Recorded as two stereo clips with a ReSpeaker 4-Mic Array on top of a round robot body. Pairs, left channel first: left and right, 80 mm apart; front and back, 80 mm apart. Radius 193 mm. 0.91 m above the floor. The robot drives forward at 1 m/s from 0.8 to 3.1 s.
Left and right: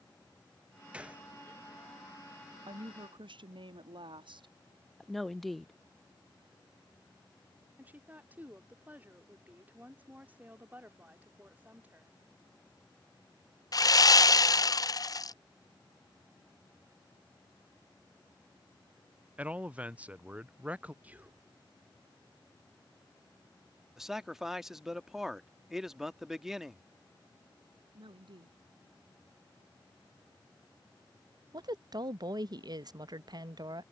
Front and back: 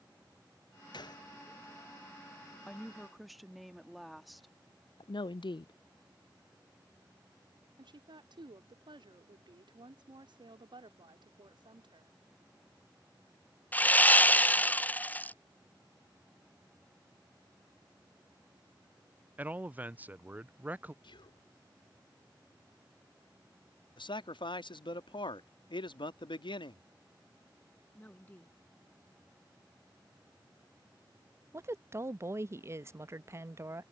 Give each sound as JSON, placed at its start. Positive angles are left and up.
{"t": 0.9, "sound": "a gunshot", "azimuth_deg": -15}
{"t": 2.7, "sound": "a woman speaking", "azimuth_deg": -80}
{"t": 5.0, "sound": "a woman speaking", "azimuth_deg": 0}
{"t": 7.8, "sound": "a woman speaking", "azimuth_deg": -160}
{"t": 13.7, "sound": "sawing", "azimuth_deg": 65}
{"t": 19.4, "sound": "a man speaking", "azimuth_deg": -140}
{"t": 21.0, "sound": "whispering", "azimuth_deg": -20}
{"t": 24.0, "sound": "a man speaking", "azimuth_deg": -5}
{"t": 27.9, "sound": "a woman speaking", "azimuth_deg": -70}
{"t": 31.5, "sound": "a woman speaking", "azimuth_deg": -125}